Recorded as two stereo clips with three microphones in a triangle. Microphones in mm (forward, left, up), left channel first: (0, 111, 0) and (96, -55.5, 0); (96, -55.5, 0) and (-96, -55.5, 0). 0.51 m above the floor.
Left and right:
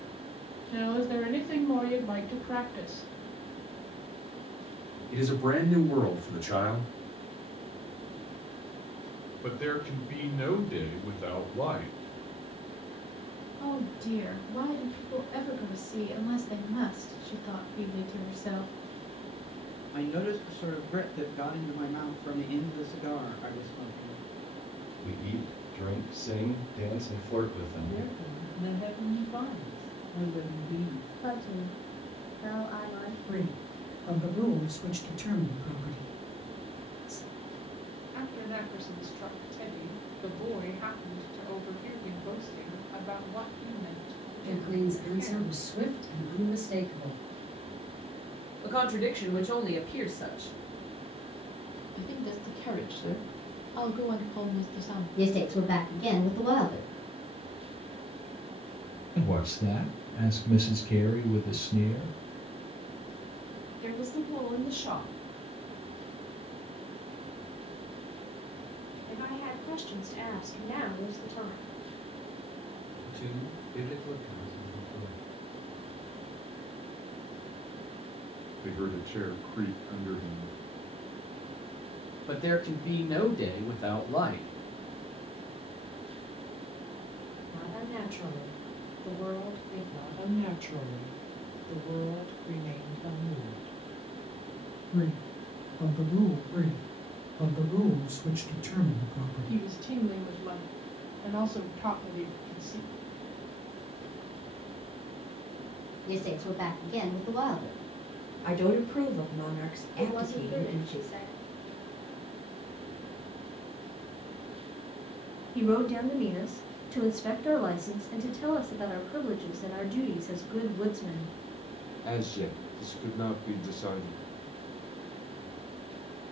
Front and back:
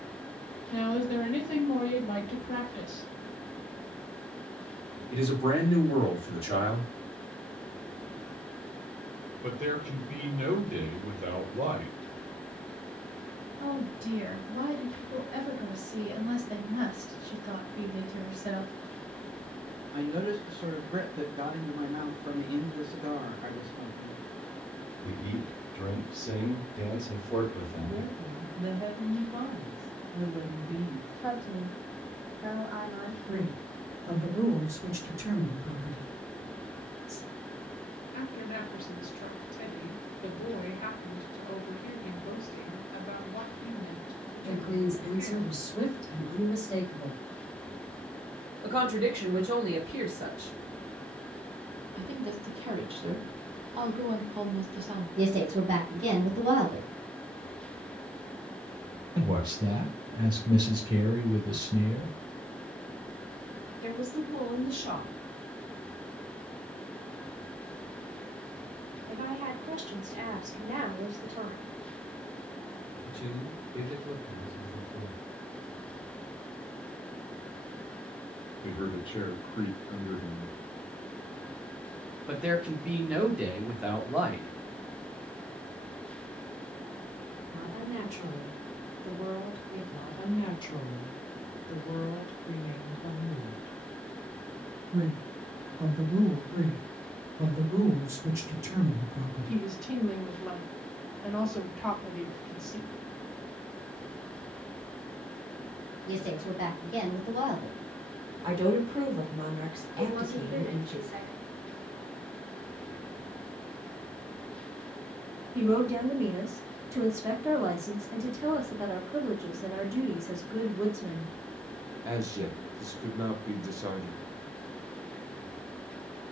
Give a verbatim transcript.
Now, is there anything more you'd like to practice? It is a brand new world for the child. But there can be no day without light. Oh dear, why do people ever go to sea unless they must, she thought feebly to herself. I noticed a sort of grit that got into my mouth from the end of the cigar I was smoking. We eat, drink, sing, dance, and flirt with them. The heavenly bodies, the living beings. But to me, now I am free of the rules which determine property. After Nackerson struck Teddy, the boy happened to overhear him boasting about what he meant. The Queen's answer was swift and unmistakable. A contradiction which only appears such. I think that's the carriage, sir. I'll go and call Mister Sam. The estates were back again with the Wilder. And what's that? Asked Missus Carey with a sneer. There was the wool in the shop. If I had questions to ask, now is the time. Two beautiful houses of wood. They heard a chair creak under them. But there can be no day without light. Not unnaturally, the world not unnaturally, the world remained unmoved. Free of the rule, free of the rules which determine property. He was tingling with light, and also talkative conceit. The estates were back again with the Wilder. I don't approve of monarchs amputating inches. He rode down to meet us, to inspect our license, and to tell us about our privileges and our duties as good woodsmen. As yet, this could not be decided.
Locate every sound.
0.7 s a woman speaking: 40° left, 1.0 m
5.1 s a man speaking: 35° right, 1.3 m
9.4 s a man speaking: 160° right, 0.9 m
13.6 s a woman speaking: 165° left, 1.8 m
19.9 s a man speaking: 130° left, 0.8 m
25.0 s a man speaking: 85° left, 1.1 m
27.8 s a woman speaking: 150° left, 0.7 m
31.2 s a woman speaking: 110° left, 0.7 m
33.3 s a man speaking: 145° right, 1.2 m
38.1 s a woman speaking: 5° right, 1.7 m
44.4 s a woman speaking: 65° right, 1.7 m
48.6 s a woman speaking: 150° left, 1.5 m
52.0 s a woman speaking: 155° left, 0.7 m
55.2 s a woman speaking: 155° left, 1.0 m
59.1 s a man speaking: 120° left, 1.2 m
63.8 s a woman speaking: 10° right, 1.7 m
69.1 s a woman speaking: 155° left, 1.0 m
73.0 s a man speaking: 165° right, 1.2 m
78.6 s a man speaking: 10° right, 0.7 m
82.3 s a man speaking: 105° left, 0.6 m
87.5 s a woman speaking: 135° right, 1.0 m
89.9 s a woman speaking: 45° right, 0.7 m
94.9 s a man speaking: 150° left, 0.6 m
96.5 s a man speaking: 125° right, 1.0 m
99.5 s a woman speaking: 85° right, 0.7 m
106.1 s a woman speaking: 10° left, 1.4 m
108.4 s a woman speaking: 130° left, 1.2 m
110.0 s a woman speaking: 165° left, 1.2 m
115.5 s a woman speaking: 135° right, 0.7 m
122.0 s a man speaking: 140° left, 0.6 m